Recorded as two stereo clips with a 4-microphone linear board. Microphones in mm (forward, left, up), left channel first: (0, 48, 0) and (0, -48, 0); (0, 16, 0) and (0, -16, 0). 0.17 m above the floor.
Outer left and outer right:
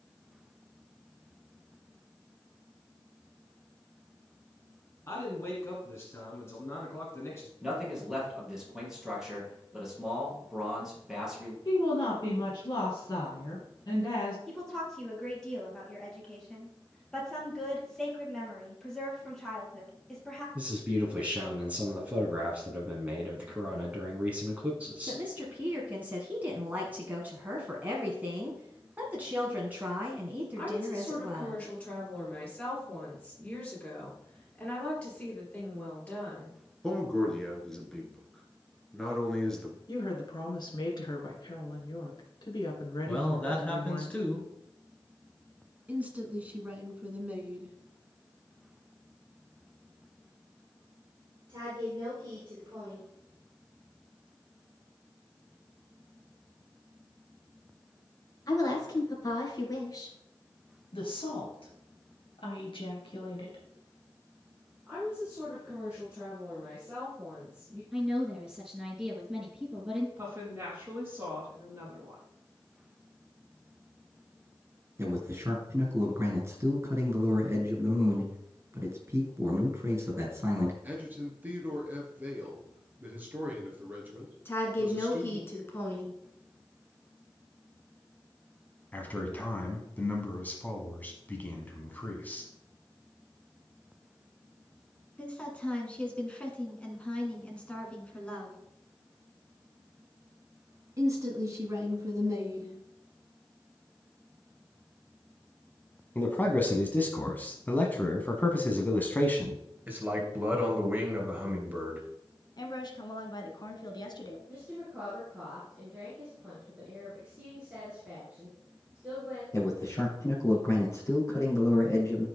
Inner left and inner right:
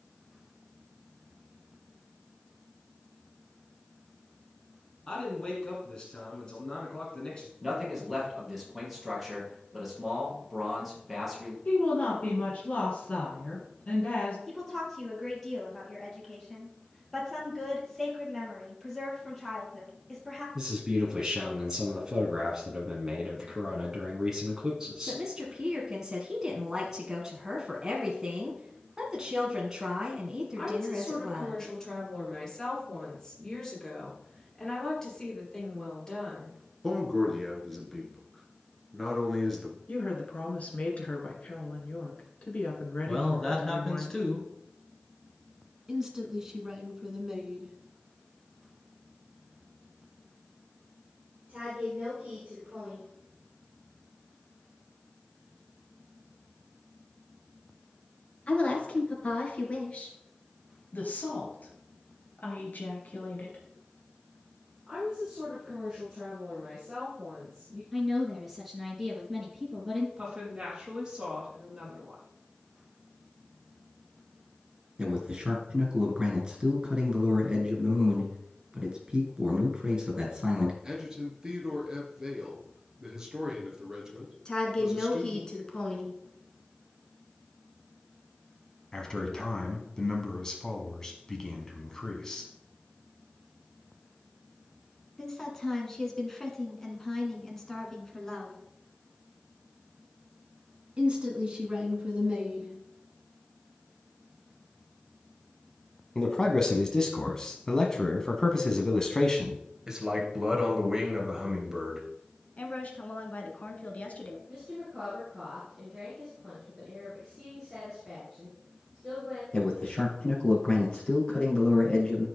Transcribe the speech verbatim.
I didn't wake up this time until nine o'clock the next. Nothing is left of this quaint structure but a small bronze bassery. He will not be much lost, sire, and as people talk to you a great deal about your education, but some good, sacred memory, preserved from childhood, is perhaps... This is beautifully shown in some of the photographs that have been made of the corona during recent eclipses. But Mister Peterkin said he didn't like to go to her for everything. Let the children try and eat their dinner as it was. I was a sort of commercial traveler myself once, years ago, and I like to see the thing well done. Paul Gurdjieff is a big book. Not only is the... You heard the promise made to her by Caroline York to be up and ready. Well, that happens too. Instantly she rang for the maid. Tad gave no heed to the coin. I will ask him, Papa, if you wish. The salt, I ejaculated. I was a sort of commercial traveler myself once. You... I know there is such an idea with many people, but in... Puffin naturally saw another one. There was the sharp pinnacle of granite still cutting the lower edge of the moon, but its peak bore no trace of that silent... Adjutant Theodore F. Vail, the historian of the regiment... Tad gave no heed to the pony. After a time, the number of his followers began to increase. Since that time, she has been fretting and pining and starving for love. Instantly she rang for the maid. In the progress of his discourse, the lecturer, for purposes of illustration, is like blood on the wing of a hummingbird. Ambrose came along by the cornfield yesterday. Mister Micawber coughed and drank his punch with an air of exceeding satisfaction, still glancing... It was the sharp pinnacle of granite still cutting the lower edge of the...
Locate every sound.
5.1 s a man speaking: 25° left (ahead or behind), 2 m
7.6 s a man speaking: 5° right (ahead or behind), 4.5 m
11.7 s a woman speaking: 40° left (ahead or behind), 2.5 m
14.5 s a woman speaking: 5° left (ahead or behind), 4 m
20.6 s a man speaking: 15° right (ahead or behind), 1.4 m
25.1 s a woman speaking: 20° right (ahead or behind), 1.6 m
30.6 s a woman speaking: 15° left (ahead or behind), 4 m
36.8 s a man speaking: 5° left (ahead or behind), 2 m
39.9 s a woman speaking: 50° left (ahead or behind), 2.5 m
43.1 s a man speaking: 15° left (ahead or behind), 2.5 m
45.9 s a woman speaking: 15° right (ahead or behind), 1.5 m
51.5 s a woman speaking: 40° right (ahead or behind), 4 m
58.5 s a woman speaking: 40° left (ahead or behind), 3.5 m
60.9 s a woman speaking: 65° left (ahead or behind), 3 m
64.9 s a woman speaking: 15° right (ahead or behind), 5 m
67.9 s a woman speaking: 5° right (ahead or behind), 4.5 m
70.2 s a woman speaking: 25° right (ahead or behind), 5 m
75.0 s a man speaking: 30° right (ahead or behind), 3 m
80.8 s a man speaking: 20° right (ahead or behind), 2.5 m
84.5 s a woman speaking: 25° left (ahead or behind), 1.7 m
88.9 s a man speaking: 20° left (ahead or behind), 1.6 m
95.2 s a woman speaking: 10° left (ahead or behind), 1.8 m
101.0 s a woman speaking: 35° right (ahead or behind), 2 m
106.2 s a man speaking: 20° left (ahead or behind), 1.0 m
109.9 s a man speaking: 15° right (ahead or behind), 3 m
112.6 s a woman speaking: 45° left (ahead or behind), 1.5 m
114.5 s a woman speaking: 15° right (ahead or behind), 3.5 m
119.5 s a man speaking: 30° left (ahead or behind), 3 m